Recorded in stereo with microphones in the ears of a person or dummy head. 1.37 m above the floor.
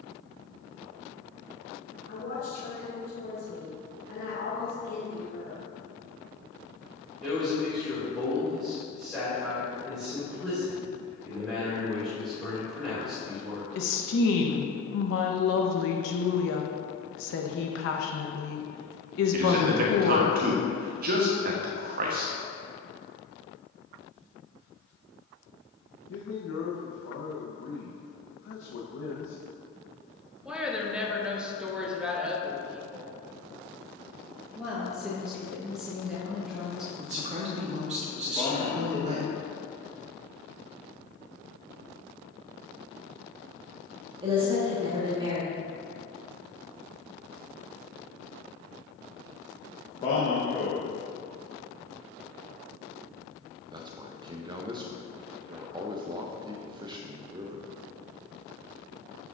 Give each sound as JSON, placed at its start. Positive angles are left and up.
{"t": 2.1, "sound": "a woman speaking", "side_deg": 65, "distance_m": 2.5}
{"t": 7.2, "sound": "a man speaking", "side_deg": 5, "distance_m": 2.5}
{"t": 13.8, "sound": "a woman speaking", "side_deg": 75, "distance_m": 0.9}
{"t": 19.3, "sound": "a man speaking", "side_deg": -45, "distance_m": 1.0}
{"t": 26.1, "sound": "a man speaking", "side_deg": 75, "distance_m": 1.0}
{"t": 30.4, "sound": "a woman speaking", "side_deg": -5, "distance_m": 1.0}
{"t": 34.5, "sound": "a woman speaking", "side_deg": -5, "distance_m": 1.2}
{"t": 37.0, "sound": "a man speaking", "side_deg": -30, "distance_m": 1.2}
{"t": 38.4, "sound": "a man speaking", "side_deg": 15, "distance_m": 1.2}
{"t": 44.2, "sound": "a woman speaking", "side_deg": -25, "distance_m": 1.5}
{"t": 50.0, "sound": "a man speaking", "side_deg": 40, "distance_m": 1.1}
{"t": 53.7, "sound": "a man speaking", "side_deg": -20, "distance_m": 0.7}